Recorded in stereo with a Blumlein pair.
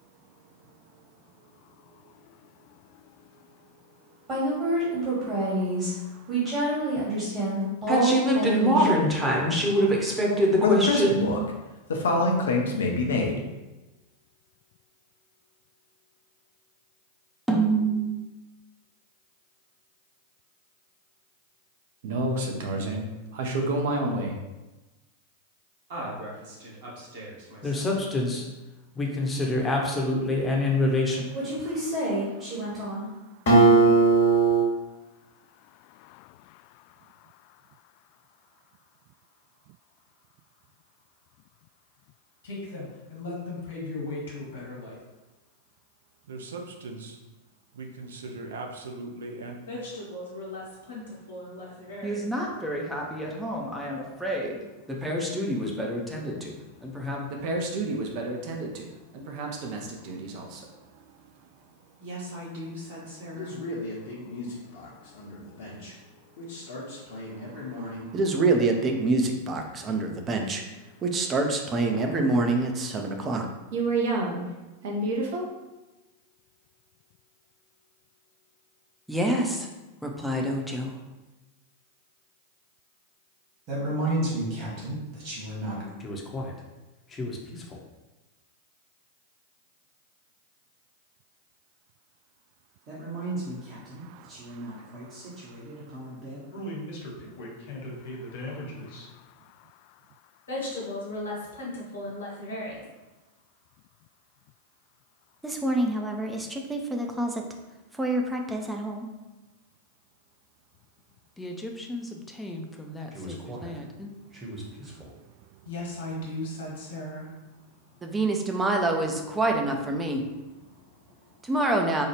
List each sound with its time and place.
4.3 s a woman speaking: 30° right, 1.3 m
7.9 s a woman speaking: 10° right, 0.9 m
10.6 s a man speaking: 65° left, 0.6 m
17.5 s a snare drum: 5° right, 0.6 m
22.0 s a man speaking: 55° right, 0.7 m
25.9 s a man speaking: 55° right, 1.4 m
27.6 s a man speaking: 15° left, 0.8 m
31.3 s a woman speaking: 30° right, 1.3 m
33.5 s a guitar: 55° left, 1.2 m
42.4 s a man speaking: 60° left, 1.4 m
46.3 s a man speaking: 65° right, 0.5 m
49.7 s a woman speaking: 70° left, 1.0 m
52.0 s a woman speaking: straight ahead, 0.6 m
54.9 s a man speaking: 5° right, 0.7 m
57.3 s a man speaking: 45° right, 0.5 m
62.0 s a woman speaking: 60° right, 1.7 m
63.3 s a man speaking: 50° left, 0.9 m
68.1 s a man speaking: 25° right, 0.5 m
73.7 s a woman speaking: 55° right, 0.7 m
79.1 s a woman speaking: straight ahead, 0.6 m
83.7 s a man speaking: 40° right, 1.7 m
86.0 s a man speaking: 20° left, 0.7 m
92.9 s a man speaking: 40° right, 1.0 m
96.5 s a man speaking: 50° left, 1.1 m
100.5 s a woman speaking: 65° left, 1.3 m
105.4 s a woman speaking: 5° right, 0.5 m
111.4 s a woman speaking: 5° left, 0.5 m
113.1 s a man speaking: 15° right, 1.0 m
115.7 s a woman speaking: 60° left, 1.3 m
118.0 s a woman speaking: 15° right, 0.5 m